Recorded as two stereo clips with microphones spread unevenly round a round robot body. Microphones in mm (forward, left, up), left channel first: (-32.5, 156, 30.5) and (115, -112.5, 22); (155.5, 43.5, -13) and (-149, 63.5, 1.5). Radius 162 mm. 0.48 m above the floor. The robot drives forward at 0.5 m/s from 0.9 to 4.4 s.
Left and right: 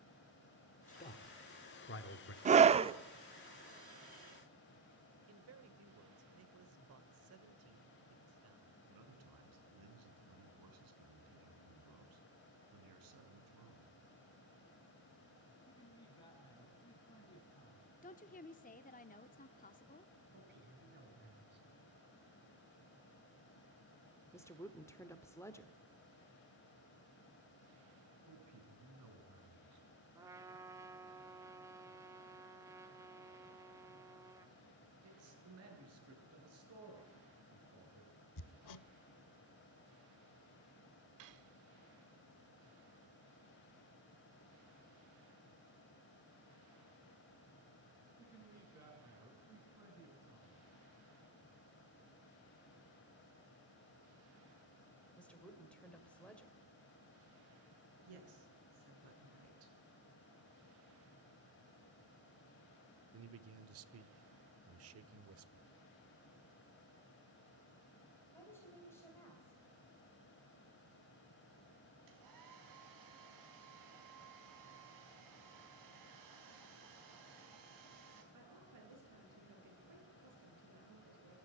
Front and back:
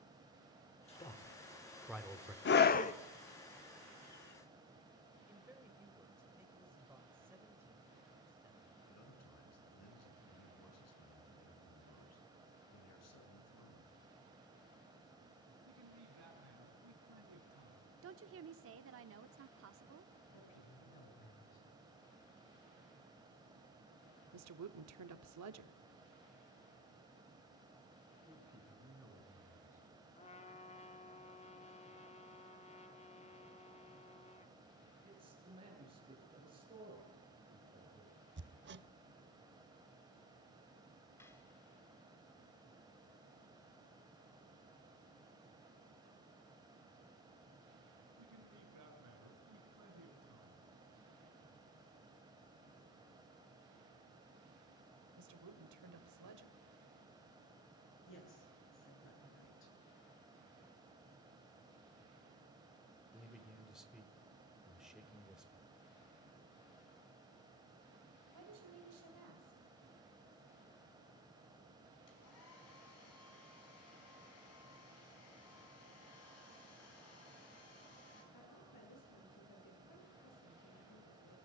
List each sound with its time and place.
0.9 s a man speaking: 60° left, 1.6 m; by 2.4 s 95° left, 1.5 m
2.5 s a scream: 15° right, 1.0 m; by 2.9 s 20° right, 0.9 m
5.3 s a man speaking: 100° right, 1.7 m
8.9 s a man speaking: 50° right, 4.5 m
15.7 s a man speaking: 165° right, 5 m
18.0 s a woman speaking: 170° left, 0.8 m
20.3 s a man speaking: 5° right, 5.5 m
24.3 s a woman speaking: 160° right, 1.0 m
28.3 s a man speaking: 100° right, 4 m
30.1 s a trumpet: straight ahead, 1.3 m
35.0 s a man speaking: 110° right, 8 m
38.4 s hammering: 125° left, 0.8 m
41.2 s cutlery clinking: 85° right, 1.2 m
48.2 s a man speaking: 140° right, 5.5 m
55.2 s a woman speaking: 155° right, 2.5 m
58.1 s a woman speaking: 60° right, 7 m
63.1 s a man speaking: 95° right, 1.3 m
68.3 s a woman speaking: 160° right, 3 m
72.1 s a hair dryer: 50° right, 4.5 m
78.3 s a woman speaking: 40° right, 9 m